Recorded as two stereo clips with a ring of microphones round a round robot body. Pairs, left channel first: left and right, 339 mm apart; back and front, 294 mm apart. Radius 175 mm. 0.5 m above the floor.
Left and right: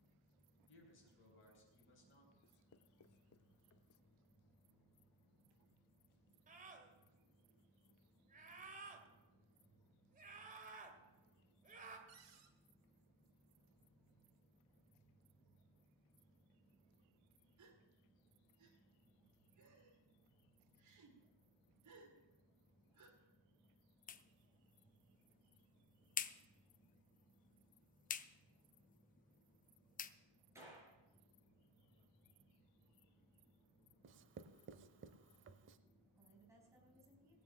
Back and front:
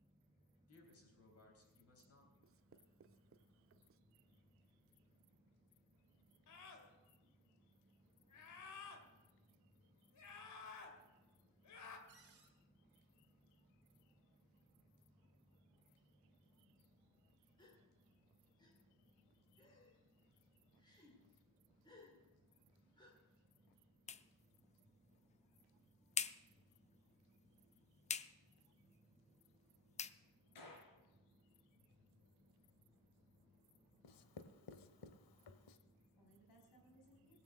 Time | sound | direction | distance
0.7 | a man speaking | 145° left | 4 m
2.4 | writing | 45° left | 0.7 m
6.5 | a scream | 155° right | 2 m
12.1 | a cupboard door | 50° right | 1.9 m
17.6 | a gasp | 105° right | 2 m
24.1 | a clap | 135° left | 0.5 m
30.6 | a gunshot | 170° right | 4.5 m
34.0 | writing | 150° right | 0.6 m
36.2 | a woman speaking | 170° right | 4 m